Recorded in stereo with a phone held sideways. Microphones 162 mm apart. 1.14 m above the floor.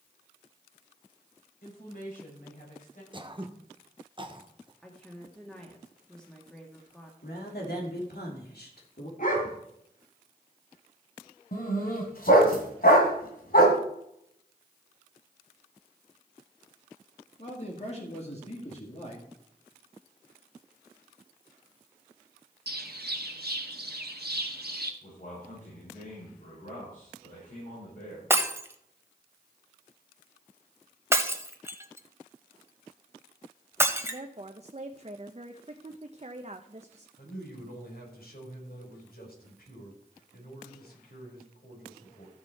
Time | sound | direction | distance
1.6 | a woman speaking | 60° left (ahead or behind) | 7 m
3.1 | throat clearing | 30° right (ahead or behind) | 1.0 m
4.8 | a woman speaking | 5° left (ahead or behind) | 1.6 m
7.2 | a woman speaking | 80° left | 3 m
9.2 | a dog barking | 60° left (ahead or behind) | 2.5 m
11.5 | a dog barking | 65° left (ahead or behind) | 2 m
17.4 | a man speaking | 40° left (ahead or behind) | 1.9 m
22.7 | a bird | 80° right | 1.3 m
25.0 | a man speaking | 55° left (ahead or behind) | 5.5 m
28.3 | breaking glass | 15° right (ahead or behind) | 1.0 m
34.1 | a woman speaking | 40° right (ahead or behind) | 0.6 m
37.2 | a man speaking | 70° left (ahead or behind) | 5.5 m